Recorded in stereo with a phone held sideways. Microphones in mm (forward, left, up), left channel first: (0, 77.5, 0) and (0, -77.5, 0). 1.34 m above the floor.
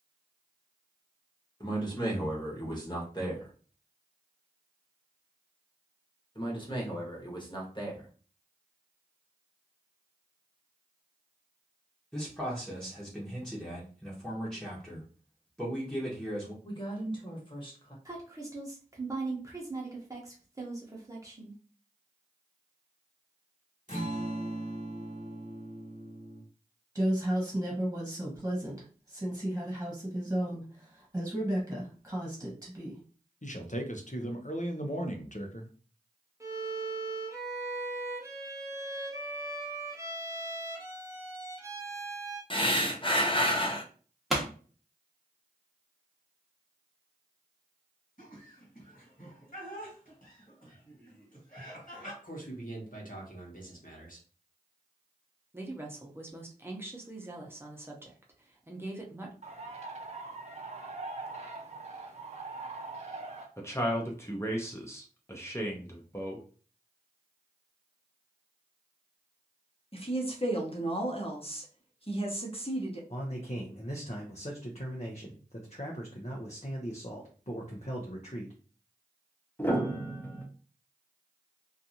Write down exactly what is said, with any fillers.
To my dismay, however, it was not there. To my dismay, however, it was not there. This process has been hinted at in a former chapter, but we give it here as well. We got into our first class. Cut crystals combining prismatic effects with those of reflection. Joe's house never was so pleasant since he had a house of his own, as Rebecca caused it to be. You shall take us to them early in the morning, Jerker. Of course, we begin by talking on business matters. Lady Russell was most anxiously zealous on the subject, and gave it much... A child of two races, ashamed of both. If he has failed in all else, he has succeeded. On they came, and this time with such determination that the trappers could not withstand the assault, but were compelled to retreat.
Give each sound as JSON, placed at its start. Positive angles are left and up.
{"t": 1.6, "sound": "a man speaking", "side_deg": 25, "distance_m": 1.0}
{"t": 6.3, "sound": "a man speaking", "side_deg": 30, "distance_m": 1.0}
{"t": 12.1, "sound": "a man speaking", "side_deg": 5, "distance_m": 0.8}
{"t": 16.6, "sound": "a woman speaking", "side_deg": 35, "distance_m": 1.2}
{"t": 18.1, "sound": "a woman speaking", "side_deg": -20, "distance_m": 0.7}
{"t": 23.9, "sound": "a guitar", "side_deg": 55, "distance_m": 1.3}
{"t": 26.9, "sound": "a woman speaking", "side_deg": -20, "distance_m": 1.4}
{"t": 33.4, "sound": "a man speaking", "side_deg": 50, "distance_m": 0.5}
{"t": 36.4, "sound": "a violin", "side_deg": -20, "distance_m": 0.5}
{"t": 42.5, "sound": "breathing", "side_deg": 35, "distance_m": 0.5}
{"t": 44.3, "sound": "a pop", "side_deg": 0, "distance_m": 0.9}
{"t": 48.2, "sound": "laughter", "side_deg": 60, "distance_m": 1.5}
{"t": 52.2, "sound": "a man speaking", "side_deg": 60, "distance_m": 1.1}
{"t": 55.5, "sound": "a woman speaking", "side_deg": -15, "distance_m": 0.7}
{"t": 59.4, "sound": "a bird", "side_deg": -45, "distance_m": 0.6}
{"t": 63.6, "sound": "a man speaking", "side_deg": 15, "distance_m": 0.5}
{"t": 69.9, "sound": "a woman speaking", "side_deg": 35, "distance_m": 0.8}
{"t": 73.1, "sound": "a man speaking", "side_deg": 45, "distance_m": 0.5}
{"t": 79.6, "sound": "a piano", "side_deg": 15, "distance_m": 0.7}